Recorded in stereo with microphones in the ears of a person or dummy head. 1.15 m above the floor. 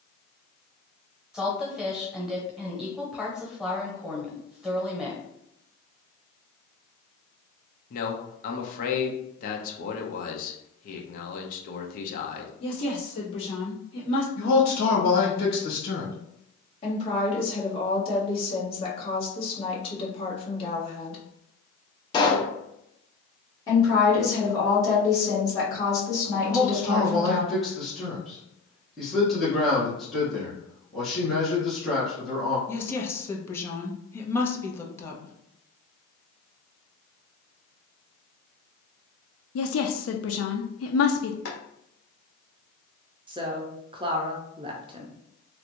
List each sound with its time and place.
1.3 s a woman speaking: centre (ahead or behind), 0.9 m
7.9 s a man speaking: 50° left (ahead or behind), 0.7 m
12.6 s a woman speaking: 35° left (ahead or behind), 1.9 m
14.4 s a man speaking: 60° left (ahead or behind), 1.6 m
16.8 s a woman speaking: 35° left (ahead or behind), 1.7 m
22.1 s a pop: 25° left (ahead or behind), 0.8 m
23.7 s a woman speaking: 20° left (ahead or behind), 1.7 m
26.4 s a man speaking: centre (ahead or behind), 1.2 m
32.7 s a woman speaking: 15° left (ahead or behind), 0.8 m
39.5 s a woman speaking: 80° left, 0.5 m
41.5 s boiling: 70° left (ahead or behind), 1.2 m
43.3 s a woman speaking: 25° right (ahead or behind), 0.5 m